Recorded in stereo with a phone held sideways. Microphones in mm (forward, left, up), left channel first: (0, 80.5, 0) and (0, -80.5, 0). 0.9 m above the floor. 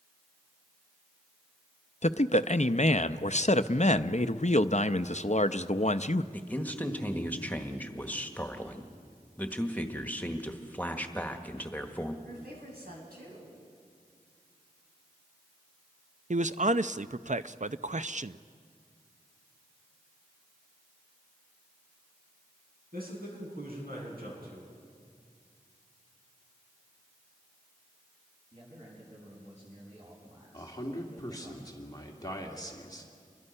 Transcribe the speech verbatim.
To think that any man or set of men made real diamonds as large as the ones you... The instantaneous change was startling. The two figures seemed to flash back into their form. Her favorite son, too. He was honestly perplexed by the question. This is the conclusion I have jumped to. The other end of the room was nearly all glass. A hundred persons in my diocese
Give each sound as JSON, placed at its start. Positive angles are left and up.
{"t": 2.0, "sound": "a man speaking", "side_deg": 50, "distance_m": 0.6}
{"t": 6.3, "sound": "a man speaking", "side_deg": 10, "distance_m": 1.4}
{"t": 12.2, "sound": "a woman speaking", "side_deg": -85, "distance_m": 6.5}
{"t": 16.3, "sound": "a man speaking", "side_deg": -55, "distance_m": 0.5}
{"t": 22.9, "sound": "a man speaking", "side_deg": -85, "distance_m": 7.5}
{"t": 28.5, "sound": "a man speaking", "side_deg": -50, "distance_m": 6.0}
{"t": 30.5, "sound": "a man speaking", "side_deg": 25, "distance_m": 2.0}